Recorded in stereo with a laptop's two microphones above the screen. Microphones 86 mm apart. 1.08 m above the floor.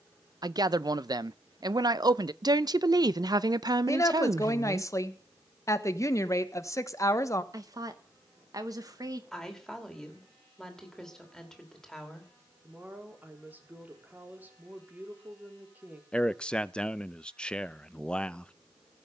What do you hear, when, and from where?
0.4 s a man speaking: 50° right (ahead or behind), 0.5 m
2.4 s a woman speaking: 50° right (ahead or behind), 0.6 m
3.9 s a woman speaking: 35° left (ahead or behind), 1.1 m
7.5 s a woman speaking: 45° right (ahead or behind), 1.1 m
9.3 s a woman speaking: 5° left (ahead or behind), 2 m
12.6 s a woman speaking: 20° right (ahead or behind), 3 m
16.1 s a man speaking: 10° left (ahead or behind), 0.5 m